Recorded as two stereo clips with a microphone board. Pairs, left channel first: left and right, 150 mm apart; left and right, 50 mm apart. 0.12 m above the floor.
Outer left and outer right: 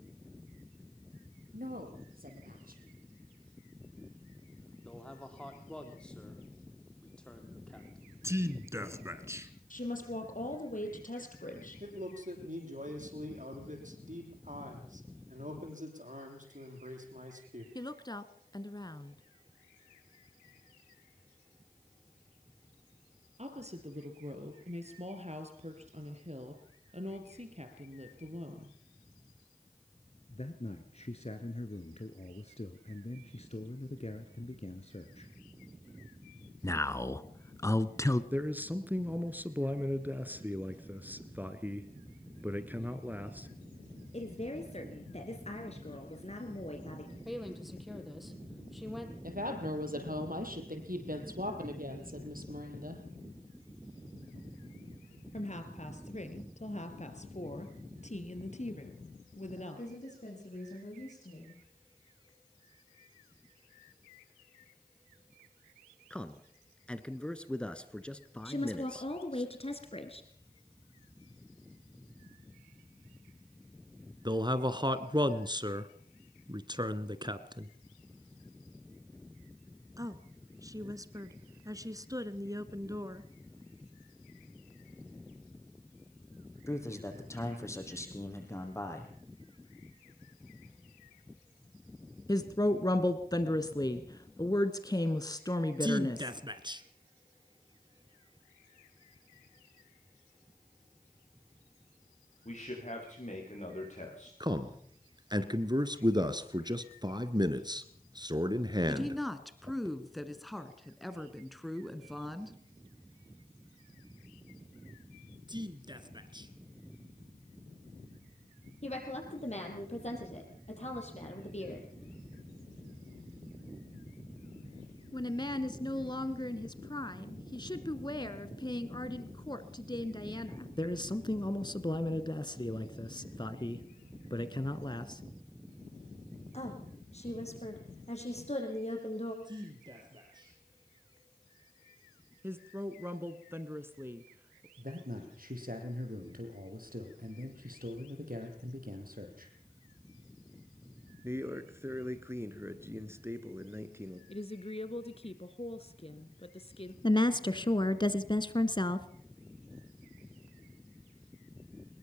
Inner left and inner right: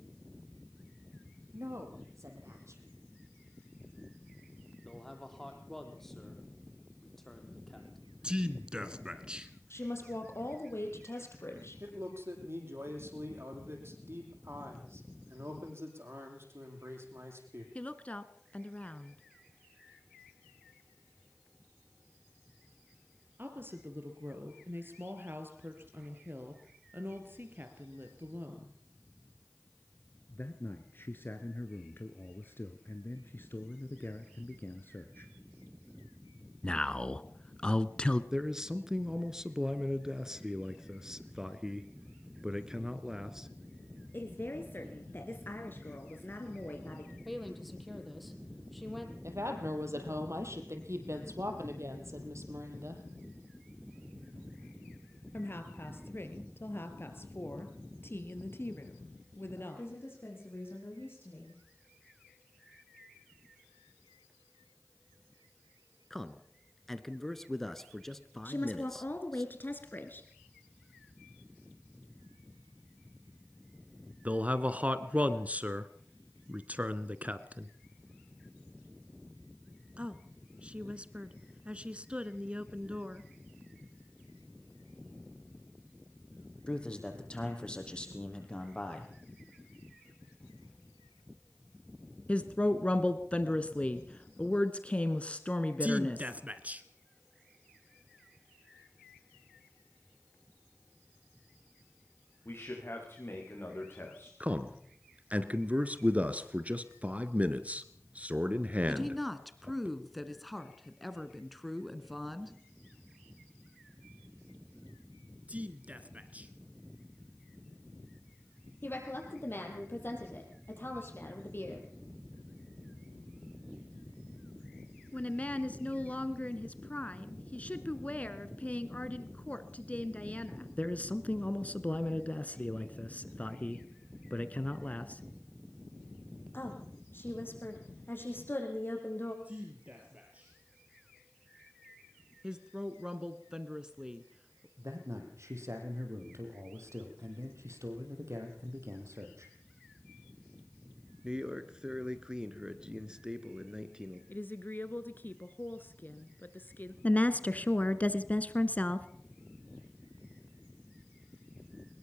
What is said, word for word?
No, said the captain. You'll have a hot run, sir, returned the captain. Team deathmatch. She must walk all the way to Testbridge. It looks at me joyously out of its deep eyes and opens its arms to embrace my spirit. He looked up and around. Opposite the little grove, in a small house perched on a hill, an old sea captain lived alone. That night she sat in her room till all was still, and then she stole into the garret and began a search. Now, I'll tell... There is something almost sublime in audacity like this, thought he, but it cannot last. It is very certain that this Irish girl was not annoyed by the... Failing to secure this, she went... If Abner was at home, I should think he'd been swapping again, said Miss Miranda. From half past three till half past four, tea in the tea room, with an elf. Prison dispensaries are no use to me. Come and converse with us for just five she must minutes. Walk all the way to Testbridge. They'll have a hot run, sir, returned the captain. Oh, she whispered as she stood in the open door. Truth is that the time for such a scheme had gone by. His throat rumbled thunderously. The words came with stormy bitterness. Team deathmatch. We should have to make another test. Come and converse with us for just five minutes, sword in hand. Did he not prove that his heart had ever been true and fond? Team deathmatch. He recollected the man who presented it, a tallish man with a beard. When a man is no longer in his prime, he should beware of paying ardent court to Dame Diana. There is something almost sublime in audacity like this, thought he, but it cannot last. Oh, she whispered as she stood in the open door. His throat rumbled thunderously. That night she sat in her room till all was still, and then she stole into the garret and began a search. New York thoroughly cleaned her Aegean stable in nineteen... It is agreeable to keep a whole skin, but the skin... The master, sure, does his best for himself.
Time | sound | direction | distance
1.5 | a woman speaking | 75° right (ahead or behind) | 4.5 m
4.8 | a man speaking | 5° left (ahead or behind) | 5 m
8.2 | a man speaking | 20° right (ahead or behind) | 1.7 m
9.7 | a woman speaking | 60° left (ahead or behind) | 5 m
11.8 | a man speaking | 60° right (ahead or behind) | 6.5 m
17.8 | a woman speaking | 25° left (ahead or behind) | 1.2 m
23.4 | a woman speaking | 45° right (ahead or behind) | 2.5 m
30.3 | a man speaking | 45° left (ahead or behind) | 1.5 m
36.6 | a man speaking | 20° left (ahead or behind) | 1.1 m
38.3 | a man speaking | 10° right (ahead or behind) | 1.5 m
44.1 | a woman speaking | 45° left (ahead or behind) | 2 m
47.2 | a woman speaking | centre (ahead or behind) | 4 m
49.2 | a woman speaking | 70° right (ahead or behind) | 4.5 m
55.3 | a woman speaking | 50° left (ahead or behind) | 3 m
59.5 | a woman speaking | 50° left (ahead or behind) | 7 m
66.1 | a man speaking | 5° left (ahead or behind) | 1.5 m
68.5 | a woman speaking | 40° left (ahead or behind) | 1.9 m
74.2 | a man speaking | 30° right (ahead or behind) | 1.3 m
80.0 | a woman speaking | 25° right (ahead or behind) | 1.1 m
86.7 | a man speaking | 20° left (ahead or behind) | 4.5 m
92.3 | a woman speaking | 25° left (ahead or behind) | 1.2 m
95.8 | a man speaking | 30° right (ahead or behind) | 1.4 m
102.5 | a man speaking | 50° left (ahead or behind) | 9.5 m
104.4 | a man speaking | 30° right (ahead or behind) | 1.6 m
108.9 | a woman speaking | centre (ahead or behind) | 1.7 m
115.5 | a man speaking | 30° right (ahead or behind) | 1.9 m
118.8 | a woman speaking | 45° left (ahead or behind) | 5 m
125.1 | a woman speaking | 30° left (ahead or behind) | 1.2 m
130.8 | a man speaking | 30° left (ahead or behind) | 1.4 m
136.5 | a woman speaking | 45° left (ahead or behind) | 5.5 m
139.4 | a man speaking | 30° right (ahead or behind) | 3.5 m
142.4 | a woman speaking | 15° right (ahead or behind) | 1.1 m
144.8 | a man speaking | 70° right (ahead or behind) | 4.5 m
151.2 | a man speaking | 15° right (ahead or behind) | 1.8 m
154.3 | a woman speaking | 40° left (ahead or behind) | 1.4 m
157.0 | a woman speaking | 30° left (ahead or behind) | 1.2 m